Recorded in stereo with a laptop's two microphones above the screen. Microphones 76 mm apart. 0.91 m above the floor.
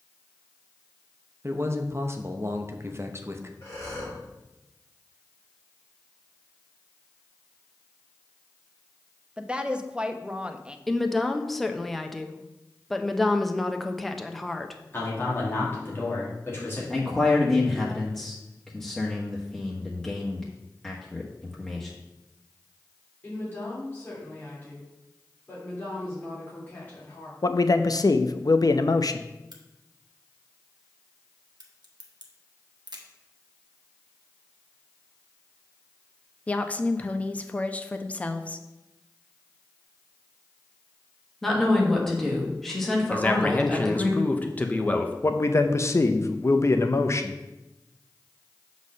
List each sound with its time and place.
1.4 s a man speaking: 40° right (ahead or behind), 0.7 m
3.6 s breathing: 35° left (ahead or behind), 3 m
9.4 s a woman speaking: 15° right (ahead or behind), 0.9 m
10.9 s a woman speaking: centre (ahead or behind), 0.8 m
14.9 s a man speaking: 30° left (ahead or behind), 2.5 m
16.9 s a man speaking: 10° left (ahead or behind), 1.2 m
23.2 s a woman speaking: 25° left (ahead or behind), 3 m
27.4 s a man speaking: 60° left (ahead or behind), 0.6 m
29.5 s a crack: 75° right (ahead or behind), 1.2 m
36.5 s a woman speaking: 20° left (ahead or behind), 0.7 m
41.4 s a woman speaking: 5° left (ahead or behind), 1.4 m
43.1 s a man speaking: 20° left (ahead or behind), 0.9 m
45.2 s a man speaking: 40° left (ahead or behind), 0.8 m